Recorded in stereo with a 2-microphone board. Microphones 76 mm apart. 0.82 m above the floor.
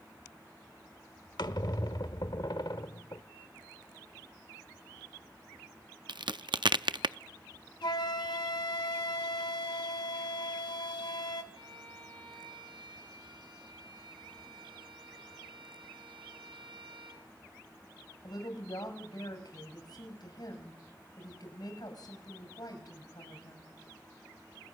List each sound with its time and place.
1.4 s a squeak: 70° left (ahead or behind), 1.0 m
6.1 s a crack: 80° right, 0.5 m
7.8 s a flute: 80° left, 2 m
11.5 s a violin: 85° right, 6 m
18.2 s a woman speaking: 60° left (ahead or behind), 6 m